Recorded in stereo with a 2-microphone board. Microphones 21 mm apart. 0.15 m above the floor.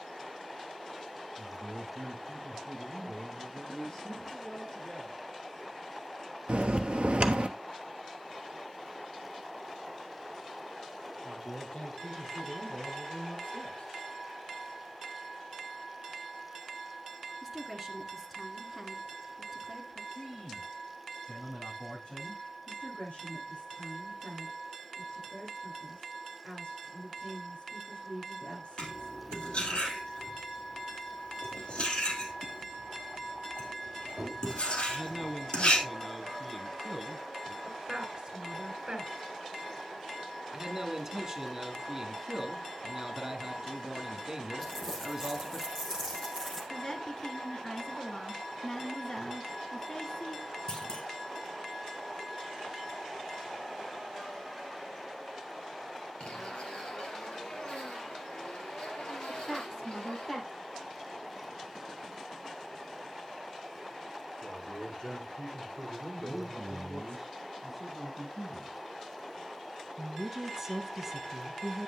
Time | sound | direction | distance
1.4 | a man speaking | 5° right (ahead or behind) | 1.9 m
3.7 | a woman speaking | 35° left (ahead or behind) | 3 m
6.5 | a bell | 70° right (ahead or behind) | 1.0 m
11.2 | a man speaking | 60° left (ahead or behind) | 5 m
17.4 | a woman speaking | 5° left (ahead or behind) | 1.7 m
20.1 | a man speaking | 50° left (ahead or behind) | 8.5 m
22.7 | a woman speaking | 60° left (ahead or behind) | 8 m
28.8 | cutlery clinking | 65° left (ahead or behind) | 3 m
34.9 | a man speaking | 10° left (ahead or behind) | 1.5 m
37.6 | a woman speaking | 25° right (ahead or behind) | 2.5 m
40.5 | a man speaking | 20° right (ahead or behind) | 1.8 m
44.6 | crumpling | 15° left (ahead or behind) | 5 m
46.7 | a woman speaking | 40° left (ahead or behind) | 2 m
50.7 | a clunk | 45° left (ahead or behind) | 2 m
56.2 | a zipper | 50° left (ahead or behind) | 3.5 m
59.3 | a woman speaking | 25° left (ahead or behind) | 4.5 m
64.4 | a man speaking | 55° left (ahead or behind) | 9 m
66.2 | a man speaking | 10° right (ahead or behind) | 4.5 m
70.0 | a woman speaking | 20° right (ahead or behind) | 1.3 m